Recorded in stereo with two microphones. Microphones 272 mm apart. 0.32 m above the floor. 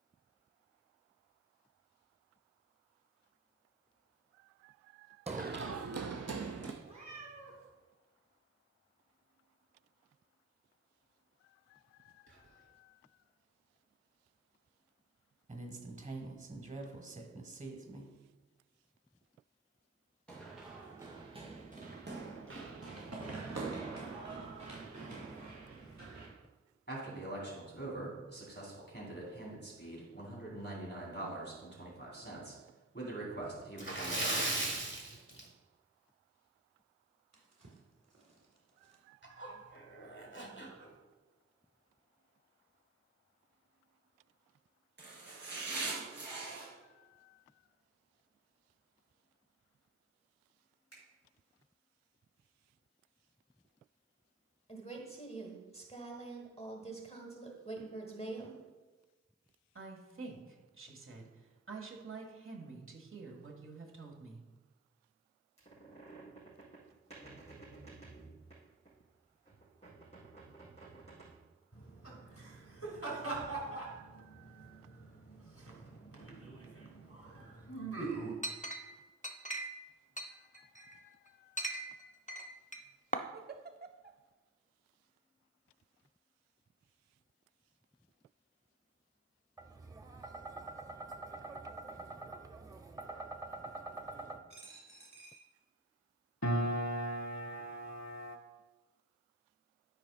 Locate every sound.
5.3 s running footsteps: 25° right (ahead or behind), 0.7 m; by 6.7 s 60° right (ahead or behind), 1.2 m
6.8 s a cat meowing: 85° right, 3 m
12.3 s whispering: 45° right (ahead or behind), 4 m
15.5 s a man speaking: 25° right (ahead or behind), 1.3 m
20.3 s running footsteps: 5° left (ahead or behind), 2.5 m; by 26.3 s 80° right, 5 m
26.9 s a man speaking: 40° left (ahead or behind), 3 m
33.8 s a splash: 40° left (ahead or behind), 1.8 m
37.3 s a drawer: 70° right (ahead or behind), 2.0 m
39.2 s a zipper: 40° left (ahead or behind), 1.5 m
45.0 s chopping: 40° right (ahead or behind), 3.5 m
50.9 s a finger snap: 60° left (ahead or behind), 4 m
54.7 s a woman speaking: 20° left (ahead or behind), 1.4 m
59.8 s a woman speaking: 50° right (ahead or behind), 1.3 m
65.6 s a squeak: 25° left (ahead or behind), 4 m
71.7 s laughter: 55° left (ahead or behind), 3 m
78.4 s a clink: 30° left (ahead or behind), 0.5 m
83.3 s a giggle: 35° right (ahead or behind), 0.7 m
89.6 s tapping: 15° right (ahead or behind), 0.6 m
94.5 s a dropped coin: 80° left, 2 m
96.4 s a piano: 75° left (ahead or behind), 0.8 m